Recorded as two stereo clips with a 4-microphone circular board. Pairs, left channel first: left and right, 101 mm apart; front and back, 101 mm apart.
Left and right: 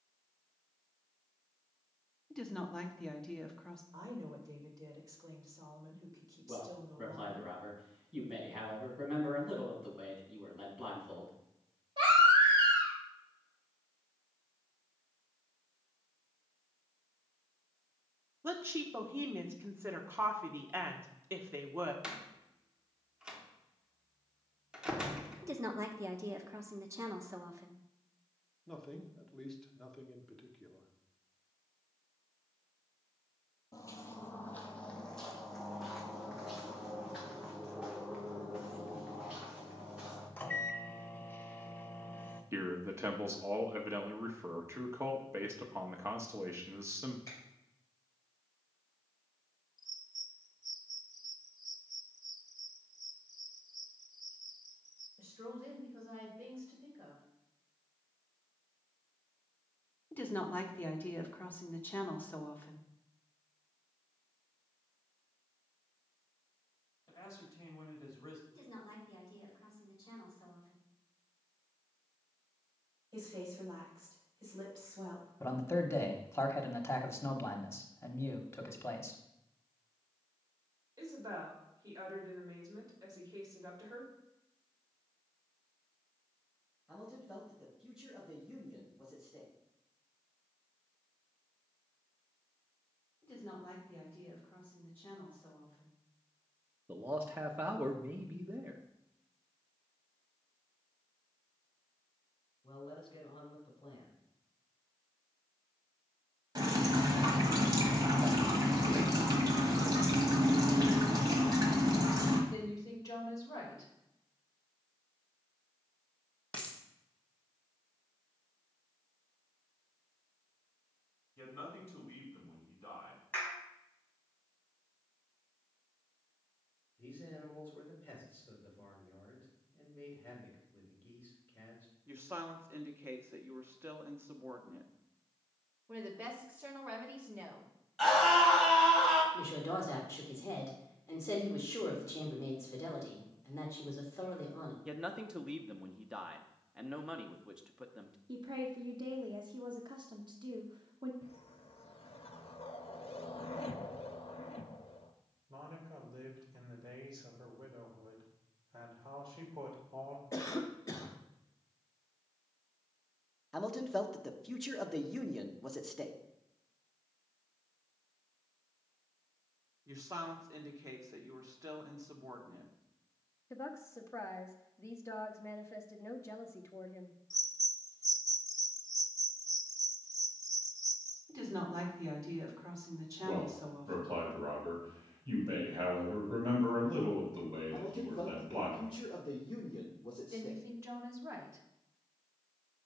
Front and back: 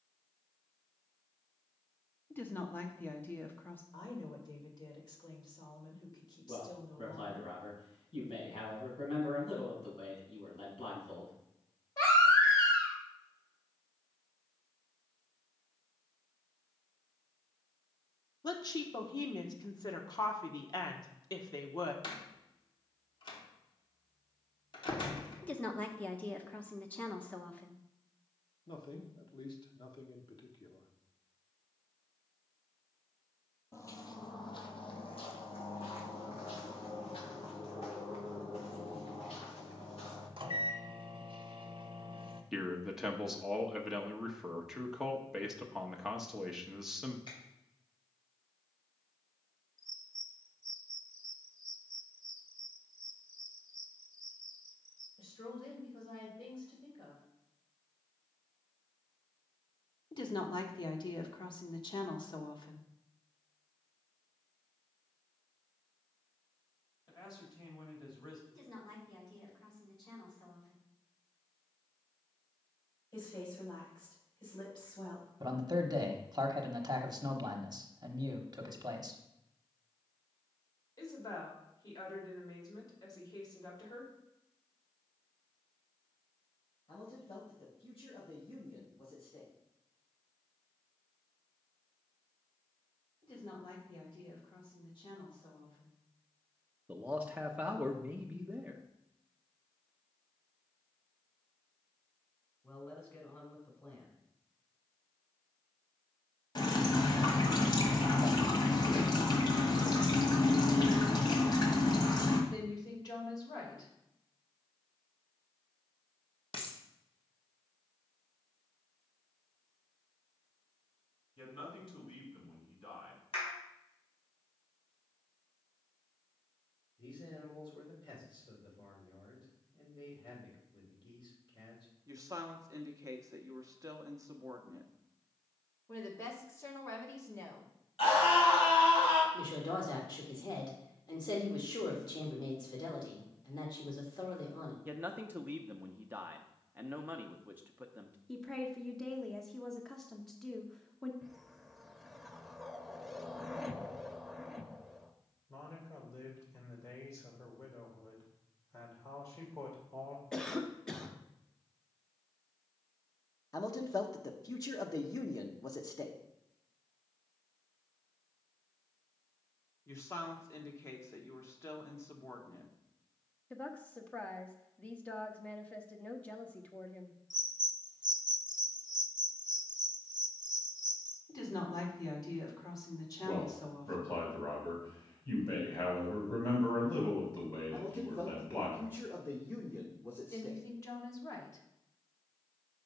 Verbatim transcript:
He does not like the idea of cross. I know what David did, exclaimed Solomon, who could keep Well, still no replied the longer. robber, you may, however, remember a little of the way that you were led blindfold. Let cheap bohemians consider coffee the end, if they would. He does not like the idea of crossing the channel so often. Nothing, at least nothing in particular. Here, the temples all evidently refer to a cult based upon the constellation as symbol. I strolled in because I had things to think of. He does not like the idea of crossing the channel so often. To ascertain when it has risen. He does not like the idea of crossing the channel so often. His face relaxed, his lips swelled. But on the third day, Clark had an attack of snow blindness, and Mew took his place. Isabel, he uttered in amazement as he hastened up to her. Hamilton felt that the future of the Union was at stake. He does not like the idea of crossing the channel so often. The lost half hour may be there. Well, let us get on with the plan. Then you think John is right? He had nothing to leave them when he died. These animals were the pests of the farmyard and made havoc with the geese, cats. Your silence indicates that you are still insubordinate. One of the best external remedies known. Monsieur Darzac shook his head and said he was sure of the chambermaid's fidelity, and that she was a thoroughly honest. He had nothing to leave them when he died, and no money with which to put them to. He prayed for you daily, as he was accustomed to do when. Monica lived in the days of her widowhood, and how she put all. Hamilton felt that the future of the Union was at stake. Your silence indicates that you are still insubordinate. To Buck's surprise, these dogs manifested no jealousy toward him. He does not like the idea of crossing the channel well, so often. Replied the robber. You may, however, remember a little of the way Hamilton that you were felt led that blind. The future of the Union was at stake. Then you think John is right?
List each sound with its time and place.
2.3 s a woman speaking: 20° left, 0.7 m
3.9 s a woman speaking: 40° right, 1.7 m
6.5 s a man speaking: 10° right, 4 m
12.0 s a baby crying: 55° right, 2.5 m
18.4 s a woman speaking: 30° right, 0.9 m
22.0 s a door slam: 10° right, 1.1 m
25.4 s a woman speaking: 60° right, 0.8 m
28.7 s a man speaking: 5° left, 1.0 m
33.7 s footsteps: 55° left, 0.8 m; by 40.3 s 10° right, 4.5 m
40.4 s a microwave: 160° left, 0.8 m
42.5 s a man speaking: 95° right, 0.9 m
47.3 s a finger snap: 35° left, 2.5 m
49.8 s a bird: 130° right, 1.0 m
55.2 s a woman speaking: 25° right, 2.5 m
60.1 s a woman speaking: 25° left, 1.0 m
67.1 s a man speaking: 40° left, 3 m
68.5 s a woman speaking: 40° left, 3.5 m
73.1 s a woman speaking: 40° right, 4 m
75.4 s a man speaking: 150° left, 1.0 m
81.0 s a woman speaking: 40° right, 2.5 m
86.9 s a man speaking: 5° right, 3 m
93.2 s a woman speaking: 25° left, 2 m
96.9 s a man speaking: 125° right, 0.6 m
102.6 s a man speaking: 65° left, 2.5 m
106.5 s dripping: 40° right, 1.6 m
112.5 s a woman speaking: 40° left, 2.5 m
116.5 s a dropped coin: 15° left, 1.5 m
121.4 s a man speaking: 25° left, 4 m
123.3 s a clap: 20° left, 3.5 m
127.0 s a man speaking: 25° left, 2.5 m
132.1 s a woman speaking: 140° right, 0.9 m
135.9 s a woman speaking: 30° right, 1.2 m
138.0 s a scream: 5° left, 3 m
139.3 s a woman speaking: 35° left, 1.6 m
144.8 s a man speaking: 155° right, 0.6 m
148.3 s a woman speaking: 85° right, 0.7 m
151.2 s a whoosh: 95° left, 0.6 m
155.5 s a man speaking: 55° right, 2.5 m
160.3 s a cough: 80° left, 1.1 m
163.5 s a man speaking: 5° left, 0.8 m
169.9 s a woman speaking: 45° right, 1.1 m
173.5 s a woman speaking: 60° left, 0.8 m
177.3 s a bird: 140° right, 0.7 m
181.3 s a woman speaking: 40° right, 2 m
183.2 s a man speaking: 45° right, 3.5 m
187.7 s a man speaking: 65° left, 1.4 m
190.3 s a woman speaking: 40° right, 1.2 m